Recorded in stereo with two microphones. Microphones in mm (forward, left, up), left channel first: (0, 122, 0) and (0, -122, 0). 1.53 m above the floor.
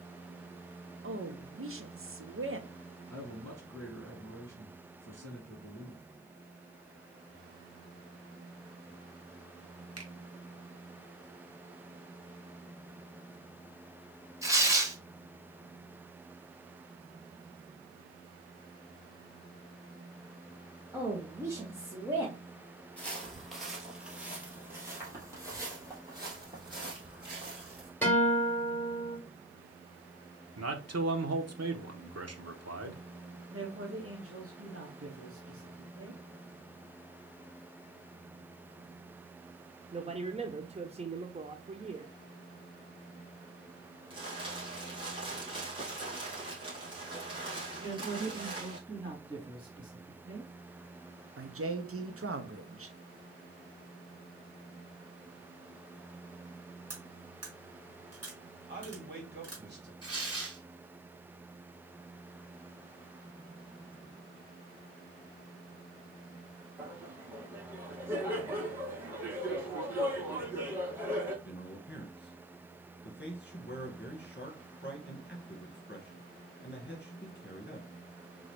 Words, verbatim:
Oh, we shall swim. I have a much greater admiration for Senator Balloon. Oh, we shall swim. Not till Umholtz made one, Gresham replied. Therefore the angels do not give you specifically. Nobody remembered to have seen them abroad for years. Therefore the angels do not differ specifically. By J T Trowbridge. I didn't wake up this time. General appearance. The face should wear a very sharp, bright, and active expression, and the head should be carried up.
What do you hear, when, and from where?
1.0 s a woman speaking: 60° right (ahead or behind), 0.9 m
3.1 s a man speaking: 85° right, 2.5 m
10.0 s a finger snap: 80° right, 1.5 m
14.4 s tearing paper: 10° right (ahead or behind), 1.0 m
20.9 s a woman speaking: 10° right (ahead or behind), 1.2 m
23.0 s footsteps: 5° left (ahead or behind), 1.7 m; by 27.9 s 20° right (ahead or behind), 3.5 m
28.0 s a guitar: 10° left (ahead or behind), 2.5 m
30.6 s a man speaking: 80° right, 1.0 m
33.5 s a man speaking: 60° right (ahead or behind), 1.3 m
39.9 s a man speaking: 25° right (ahead or behind), 0.6 m
44.1 s crumpling: 20° right (ahead or behind), 2.5 m
47.8 s a man speaking: 20° right (ahead or behind), 3.5 m
51.4 s a man speaking: 60° right (ahead or behind), 0.7 m
56.9 s cutlery clinking: 70° right (ahead or behind), 2.5 m
58.7 s a man speaking: 45° right (ahead or behind), 3 m
60.0 s tearing paper: 65° right (ahead or behind), 2.5 m
66.8 s laughter: 10° right (ahead or behind), 2.5 m
71.5 s a man speaking: 45° left (ahead or behind), 1.7 m